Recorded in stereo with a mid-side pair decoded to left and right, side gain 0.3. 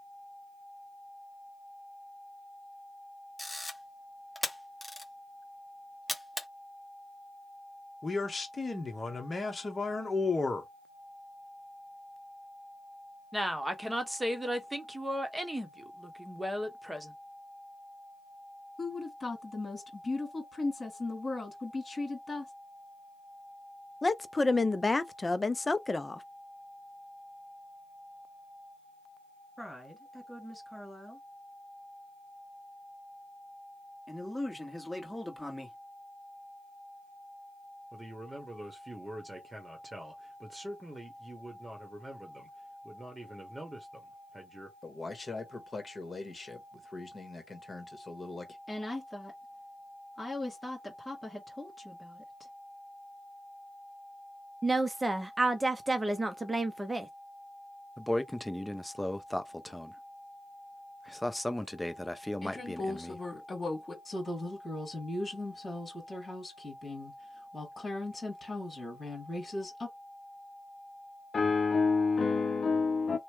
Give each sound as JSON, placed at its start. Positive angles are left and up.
{"t": 3.4, "sound": "a camera shutter", "azimuth_deg": 5, "distance_m": 1.1}
{"t": 8.0, "sound": "a man speaking", "azimuth_deg": 30, "distance_m": 1.0}
{"t": 13.3, "sound": "a woman speaking", "azimuth_deg": -10, "distance_m": 1.1}
{"t": 18.8, "sound": "a woman speaking", "azimuth_deg": 30, "distance_m": 2.0}
{"t": 24.0, "sound": "a woman speaking", "azimuth_deg": 25, "distance_m": 0.5}
{"t": 29.6, "sound": "a woman speaking", "azimuth_deg": -15, "distance_m": 2.0}
{"t": 34.1, "sound": "a man speaking", "azimuth_deg": 10, "distance_m": 1.5}
{"t": 37.9, "sound": "a man speaking", "azimuth_deg": -20, "distance_m": 1.1}
{"t": 44.8, "sound": "a man speaking", "azimuth_deg": 35, "distance_m": 1.4}
{"t": 48.7, "sound": "a woman speaking", "azimuth_deg": 5, "distance_m": 1.4}
{"t": 54.6, "sound": "a woman speaking", "azimuth_deg": -20, "distance_m": 0.6}
{"t": 58.0, "sound": "a man speaking", "azimuth_deg": 5, "distance_m": 0.6}
{"t": 62.4, "sound": "a woman speaking", "azimuth_deg": 30, "distance_m": 1.9}
{"t": 64.0, "sound": "a woman speaking", "azimuth_deg": 25, "distance_m": 2.0}
{"t": 71.3, "sound": "a piano", "azimuth_deg": 55, "distance_m": 0.6}